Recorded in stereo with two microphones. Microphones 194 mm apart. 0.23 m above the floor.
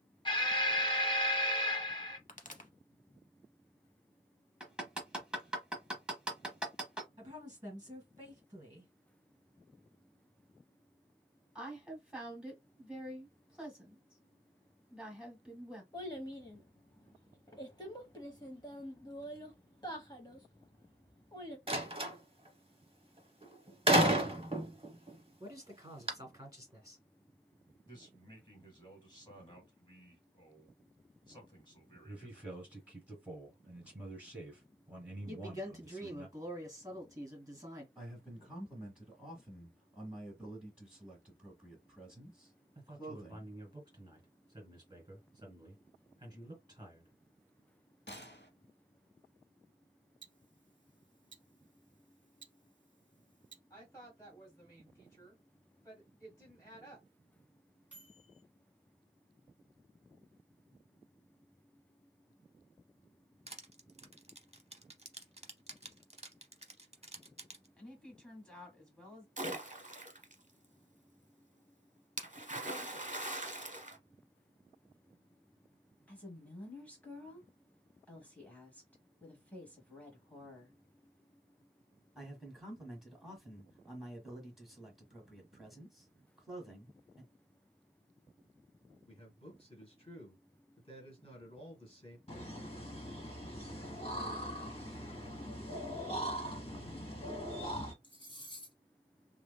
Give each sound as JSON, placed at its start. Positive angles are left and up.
{"t": 0.2, "sound": "an alarm", "side_deg": 25, "distance_m": 0.7}
{"t": 2.3, "sound": "a pop", "side_deg": 45, "distance_m": 0.7}
{"t": 4.6, "sound": "hammering", "side_deg": -5, "distance_m": 1.0}
{"t": 7.2, "sound": "a woman speaking", "side_deg": -20, "distance_m": 1.5}
{"t": 11.6, "sound": "a woman speaking", "side_deg": -5, "distance_m": 2.0}
{"t": 15.9, "sound": "a child speaking", "side_deg": 20, "distance_m": 0.6}
{"t": 21.7, "sound": "a door slam", "side_deg": -30, "distance_m": 0.7}
{"t": 25.4, "sound": "a man speaking", "side_deg": -20, "distance_m": 1.8}
{"t": 27.9, "sound": "a man speaking", "side_deg": 25, "distance_m": 1.8}
{"t": 32.0, "sound": "a man speaking", "side_deg": -10, "distance_m": 2.0}
{"t": 35.3, "sound": "a man speaking", "side_deg": -20, "distance_m": 1.6}
{"t": 38.0, "sound": "a man speaking", "side_deg": -5, "distance_m": 1.3}
{"t": 42.8, "sound": "a man speaking", "side_deg": -20, "distance_m": 1.5}
{"t": 48.1, "sound": "a gunshot", "side_deg": 65, "distance_m": 0.6}
{"t": 50.2, "sound": "ticking", "side_deg": -75, "distance_m": 0.5}
{"t": 53.7, "sound": "a woman speaking", "side_deg": 20, "distance_m": 1.6}
{"t": 57.9, "sound": "a microwave", "side_deg": -5, "distance_m": 1.8}
{"t": 63.5, "sound": "crushing", "side_deg": -35, "distance_m": 0.6}
{"t": 67.8, "sound": "a woman speaking", "side_deg": 5, "distance_m": 1.8}
{"t": 69.4, "sound": "a splash", "side_deg": -40, "distance_m": 0.8}
{"t": 76.1, "sound": "a woman speaking", "side_deg": 10, "distance_m": 1.1}
{"t": 82.2, "sound": "a man speaking", "side_deg": 0, "distance_m": 1.6}
{"t": 89.1, "sound": "a man speaking", "side_deg": 30, "distance_m": 1.9}
{"t": 92.3, "sound": "laughter", "side_deg": 30, "distance_m": 1.7}
{"t": 98.0, "sound": "cutlery clinking", "side_deg": 25, "distance_m": 1.0}